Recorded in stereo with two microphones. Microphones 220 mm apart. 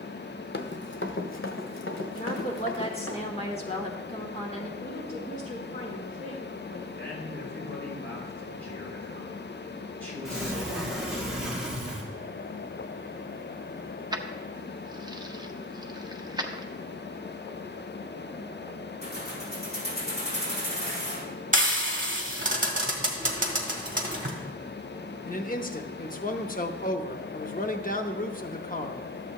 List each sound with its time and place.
0.5 s running footsteps: 50° left (ahead or behind), 0.8 m; by 3.1 s 70° left (ahead or behind), 2.5 m
2.1 s a woman speaking: 25° left (ahead or behind), 1.1 m
4.8 s a woman speaking: 35° left (ahead or behind), 5 m
7.0 s a man speaking: 10° left (ahead or behind), 5 m
10.2 s a sliding door: centre (ahead or behind), 2 m
14.1 s keys jangling: 20° right (ahead or behind), 0.6 m
19.0 s keys jangling: 45° left (ahead or behind), 4 m
21.5 s frying: 35° right (ahead or behind), 1.8 m
25.3 s a man speaking: 40° left (ahead or behind), 0.8 m